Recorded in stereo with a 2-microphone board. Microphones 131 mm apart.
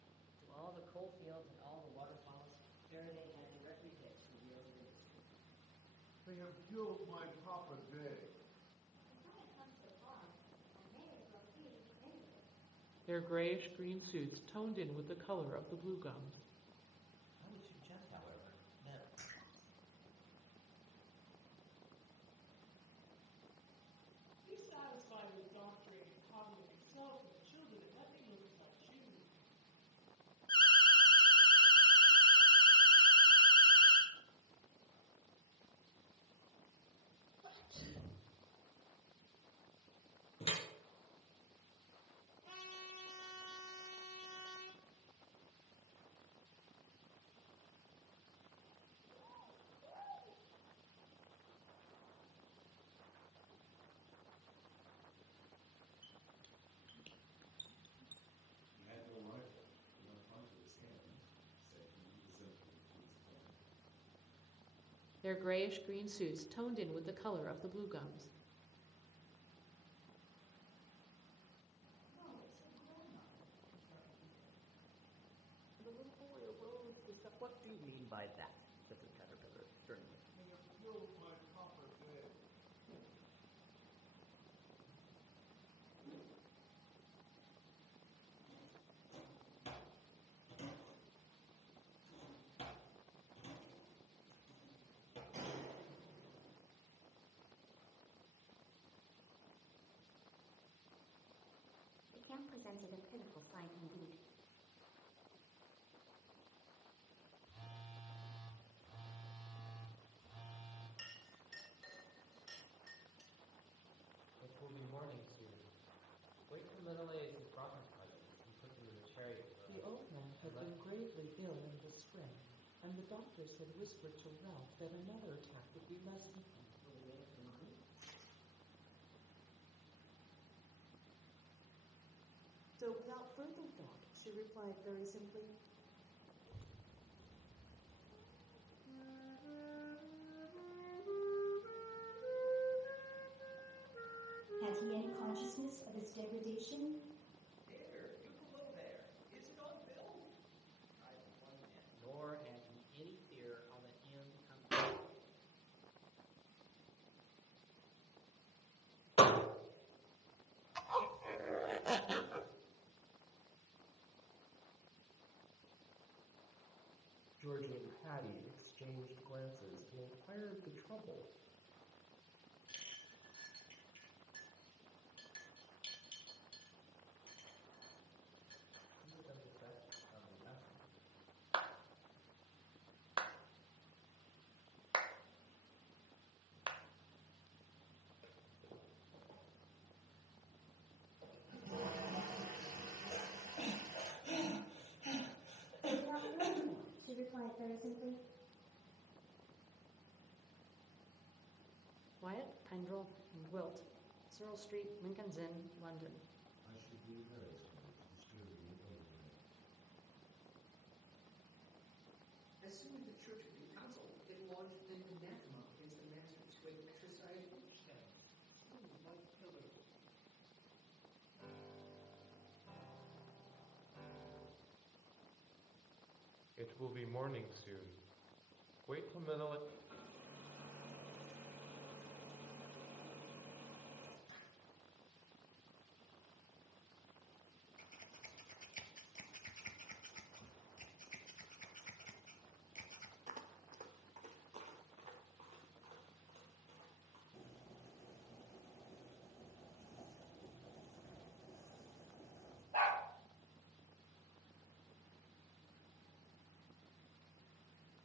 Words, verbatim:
To all the coal fields and all the water fountains, Faraday had directly hit the real news. They have killed my Papa Day. If I had come so far, I may as well see it anyway. Their grayish-green suits toned in with the color of the blue gum. I would suggest, however, that be satisfied with doctoring and copying itself with children and nothing looks like you. Their grayish-green suits toned in with the color of the blue gums. Oh, it's a grandma. The little boy arose to say, "What do you mean by that?" said the caterpillar sternly. They have killed my Papa Day. The camp presented a pitiful sight indeed. It will be morning soon. Wait till Menelaus has brought his cousins and put them in the chariot. The old man had been gravely ill in the spring, and the doctors had whispered to Ralph that another attack would be less deadly. Will we wait for money? So without further thought, she replied very simply, had he any consciousness of his degradation? There, you below there. Is it on Bill? Cried the one man, nor had he any fear on the end come. Georgie and Patty exchanged glances and inquired the trouble. She replied very simply, Wyatt, Pendrell, and Wilt, Searle Street, Lincoln's Inn, London. I should be very sorry to disturb you over. As soon as the Church of the Council, it launched an anathema against the Master's Great exercise each day. Smooth like pillars. It will be morning soon. Wait till Menelaus.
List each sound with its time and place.
0.4 s a man speaking: 20° left (ahead or behind), 1.0 m; by 5.3 s 70° right (ahead or behind), 5.5 m
6.3 s a man speaking: 15° left (ahead or behind), 2.5 m
9.1 s a woman speaking: 35° right (ahead or behind), 5.5 m
13.1 s a woman speaking: 10° left (ahead or behind), 0.9 m
17.4 s a man speaking: 55° right (ahead or behind), 1.8 m
19.2 s a splash: 60° right (ahead or behind), 4.5 m
24.4 s a woman speaking: 65° left (ahead or behind), 4.5 m
30.5 s an alarm: 30° left (ahead or behind), 0.7 m
37.4 s a sneeze: 35° right (ahead or behind), 1.9 m
40.4 s dripping: 50° left (ahead or behind), 1.4 m
42.4 s a trumpet: 65° right (ahead or behind), 4 m
49.1 s a bird: 15° right (ahead or behind), 1.6 m
56.0 s a squeak: 10° right (ahead or behind), 0.7 m
58.8 s a man speaking: 70° right (ahead or behind), 4 m
65.2 s a woman speaking: 5° left (ahead or behind), 0.8 m
72.1 s a woman speaking: 70° left (ahead or behind), 3.5 m
75.8 s a woman speaking: 15° right (ahead or behind), 1.0 m
77.4 s a man speaking: 20° right (ahead or behind), 0.8 m
80.3 s a man speaking: 55° right (ahead or behind), 3 m
82.9 s a whoosh: 35° right (ahead or behind), 4.5 m
88.5 s a drawer: 50° left (ahead or behind), 2.5 m
95.3 s a gunshot: 65° right (ahead or behind), 2.5 m
102.1 s a woman speaking: 10° left (ahead or behind), 1.2 m
107.5 s a phone buzzing: 5° right (ahead or behind), 3 m
111.0 s a clink: centre (ahead or behind), 3.5 m
114.4 s a man speaking: 35° left (ahead or behind), 1.5 m
119.7 s a woman speaking: 40° right (ahead or behind), 1.4 m
126.5 s a woman speaking: 25° left (ahead or behind), 3.5 m
128.0 s a camera shutter: 30° right (ahead or behind), 4.5 m
132.8 s a woman speaking: 25° right (ahead or behind), 1.2 m
136.5 s a child speaking: 40° left (ahead or behind), 1.0 m
138.9 s a flute: 25° left (ahead or behind), 1.0 m
144.6 s a woman speaking: 50° right (ahead or behind), 2.5 m
147.7 s a man speaking: 10° right (ahead or behind), 6 m
151.9 s a man speaking: 5° left (ahead or behind), 1.3 m
154.7 s a clap: centre (ahead or behind), 3.5 m
159.2 s a door slam: 45° left (ahead or behind), 1.2 m
160.8 s a zipper: centre (ahead or behind), 0.7 m
167.4 s a woman speaking: 20° left (ahead or behind), 1.5 m
172.7 s a clink: 40° left (ahead or behind), 1.7 m
179.0 s a man speaking: 35° left (ahead or behind), 2.0 m
181.5 s a clap: 40° right (ahead or behind), 0.9 m
188.2 s a toilet flushing: 80° right, 1.9 m
193.1 s breathing: 55° left (ahead or behind), 1.9 m
195.8 s a woman speaking: 20° right (ahead or behind), 2.5 m
202.2 s a woman speaking: centre (ahead or behind), 1.0 m
206.6 s a man speaking: 30° right (ahead or behind), 5.5 m
212.6 s a man speaking: 25° right (ahead or behind), 5.5 m
217.5 s a man speaking: 10° left (ahead or behind), 4.5 m
221.3 s a piano: 5° right (ahead or behind), 3 m
226.6 s a man speaking: 10° right (ahead or behind), 1.0 m
229.7 s a hair dryer: 10° right (ahead or behind), 3.5 m
234.2 s a hiss: 30° left (ahead or behind), 2 m
237.8 s scissors: 65° left (ahead or behind), 1.0 m
243.3 s footsteps: 65° right (ahead or behind), 0.7 m; by 247.2 s 45° right (ahead or behind), 3.5 m
247.3 s boiling: 20° left (ahead or behind), 4 m
252.7 s a dog barking: 80° right, 4.5 m